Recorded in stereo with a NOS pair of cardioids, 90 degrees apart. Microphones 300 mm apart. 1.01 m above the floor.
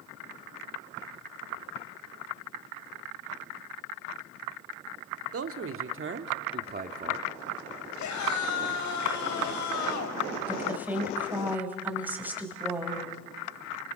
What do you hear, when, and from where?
5.3 s a man speaking: 50° right, 2.5 m; by 7.3 s 25° right, 2 m
8.0 s a scream: 65° left, 4.5 m
10.5 s a woman speaking: 5° right, 6 m